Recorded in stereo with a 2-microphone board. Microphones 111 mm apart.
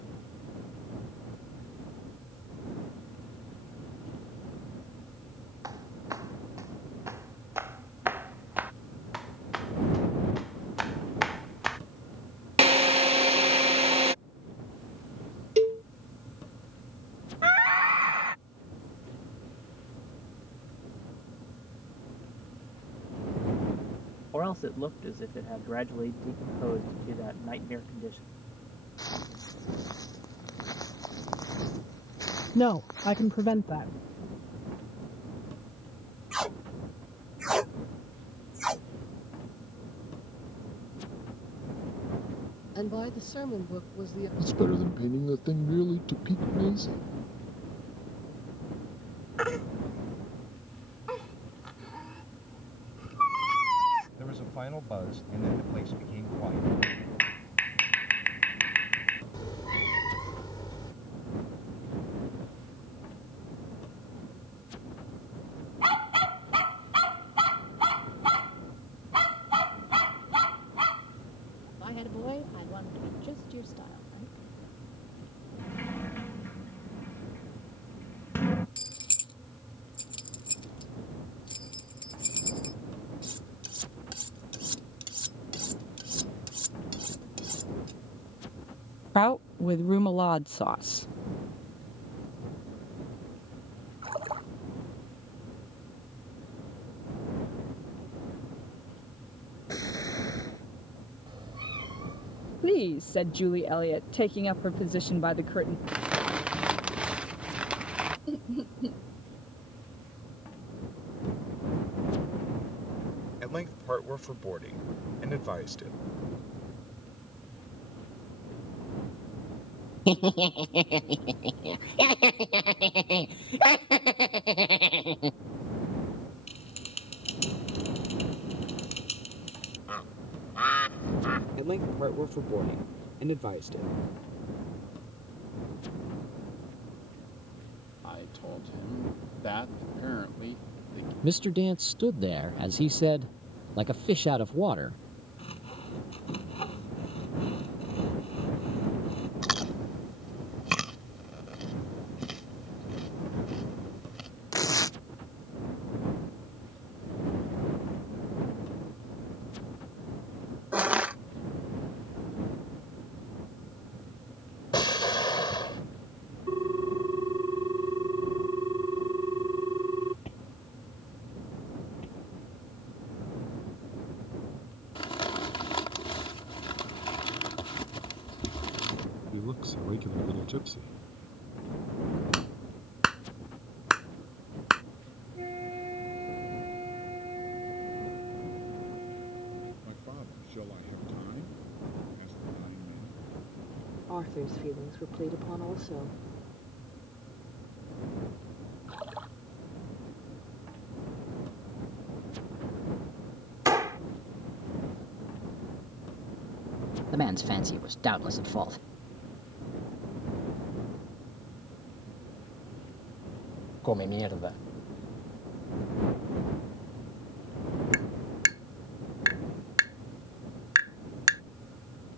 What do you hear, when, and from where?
5.6 s footsteps: 35° right (ahead or behind); by 8.7 s 15° right (ahead or behind)
9.1 s footsteps: 5° right (ahead or behind); by 11.8 s centre (ahead or behind)
12.6 s a drill: 65° right (ahead or behind)
15.6 s a cowbell: 85° right
17.4 s a scream: 50° right (ahead or behind)
24.3 s a man speaking: 25° left (ahead or behind)
29.0 s footsteps: 35° left (ahead or behind); by 33.5 s 30° left (ahead or behind)
32.5 s a woman speaking: 50° left (ahead or behind)
36.3 s tape being pulled: 5° right (ahead or behind)
42.8 s a woman speaking: 45° left (ahead or behind)
44.4 s a man speaking: 45° left (ahead or behind)
49.4 s a baby crying: 5° left (ahead or behind)
54.2 s a man speaking: 5° left (ahead or behind)
56.8 s a clap: 15° left (ahead or behind)
59.3 s a cat meowing: 40° left (ahead or behind)
65.8 s a dog barking: 55° right (ahead or behind)
71.8 s a woman speaking: 60° left (ahead or behind)
75.6 s a sliding door: 20° left (ahead or behind)
78.8 s keys jangling: 45° left (ahead or behind)
83.2 s cutlery clinking: 50° right (ahead or behind)
89.2 s a woman speaking: 55° left (ahead or behind)
94.0 s a splash: 55° right (ahead or behind)
99.7 s an explosion: 30° left (ahead or behind)
101.3 s a cat meowing: 45° right (ahead or behind)
102.6 s a woman speaking: 50° left (ahead or behind)
105.9 s crumpling: 10° right (ahead or behind)
108.3 s laughter: centre (ahead or behind)
113.4 s a man speaking: centre (ahead or behind)
120.1 s laughter: 50° left (ahead or behind)
126.5 s typing on a keyboard: 75° left (ahead or behind)
129.9 s a bird: 15° left (ahead or behind)
131.6 s a man speaking: 70° right (ahead or behind)
138.0 s a man speaking: 55° left (ahead or behind)
141.2 s a man speaking: 55° right (ahead or behind)
145.4 s sawing: 60° left (ahead or behind)
149.4 s chewing: 5° right (ahead or behind)
154.5 s tearing paper: 30° left (ahead or behind)
160.7 s crushing: 15° right (ahead or behind)
164.7 s an explosion: 45° left (ahead or behind)
166.5 s a ringtone: 40° right (ahead or behind)
170.2 s a drawer: 85° left
174.9 s crumpling: 50° left (ahead or behind)
179.3 s a man speaking: 55° right (ahead or behind)
182.3 s a clap: 5° right (ahead or behind)
185.3 s a flute: 70° right (ahead or behind)
189.8 s a man speaking: 85° right
194.1 s a woman speaking: 5° right (ahead or behind)
198.9 s a splash: 15° right (ahead or behind)
203.7 s a gunshot: 30° right (ahead or behind)
207.1 s a man speaking: 40° right (ahead or behind)
213.8 s a man speaking: 40° left (ahead or behind)
217.9 s tapping: 35° right (ahead or behind)